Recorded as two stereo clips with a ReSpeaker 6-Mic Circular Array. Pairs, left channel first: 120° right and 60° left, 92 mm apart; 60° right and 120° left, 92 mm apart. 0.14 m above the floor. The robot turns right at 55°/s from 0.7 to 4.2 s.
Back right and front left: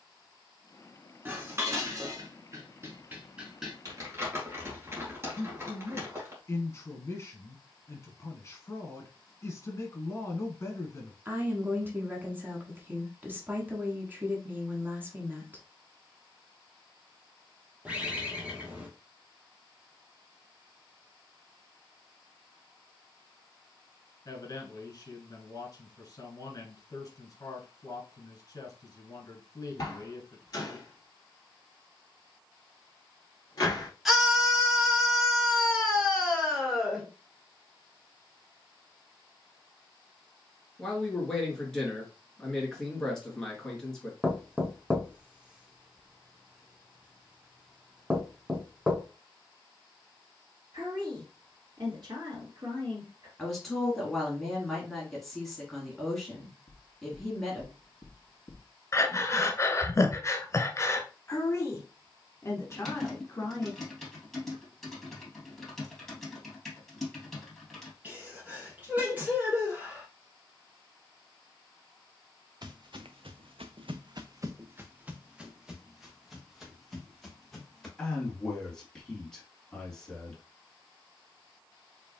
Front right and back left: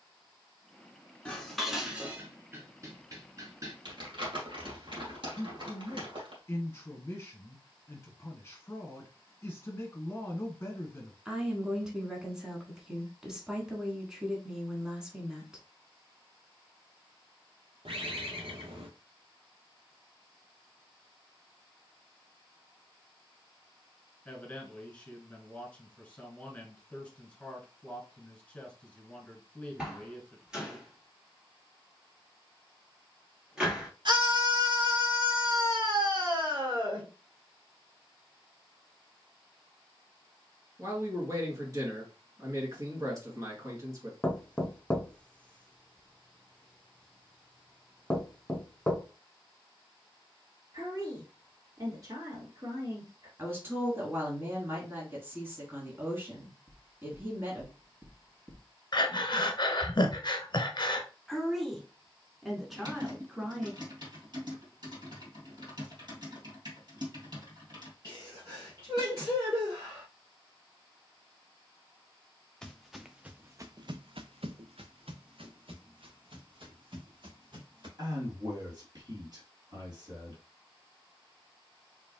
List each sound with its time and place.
1.2 s dishes clattering: 10° left, 1.2 m; by 3.8 s 150° left, 1.2 m
3.9 s crumpling: 95° left, 1.9 m; by 6.3 s 115° left, 1.9 m
5.3 s a man speaking: 95° right, 1.4 m
11.2 s a woman speaking: 45° left, 1.1 m
17.9 s a bird: 135° left, 1.1 m
24.2 s a man speaking: 130° right, 1.6 m
29.8 s a door slam: 160° right, 2 m
34.0 s a scream: 150° left, 2.5 m
40.8 s a man speaking: 160° left, 2 m
44.2 s knocking: straight ahead, 0.9 m
50.7 s a woman speaking: 80° left, 3 m
53.4 s a woman speaking: 155° left, 1.8 m
56.7 s knocking: straight behind, 2 m
58.9 s breathing: 70° right, 0.7 m
61.3 s a woman speaking: 150° right, 1.2 m
62.7 s typing on a keyboard: 155° left, 2.5 m
68.0 s a sneeze: 125° left, 1.6 m
72.6 s footsteps: 25° left, 0.8 m; by 77.9 s 155° left, 2.5 m
78.0 s a man speaking: 160° left, 3 m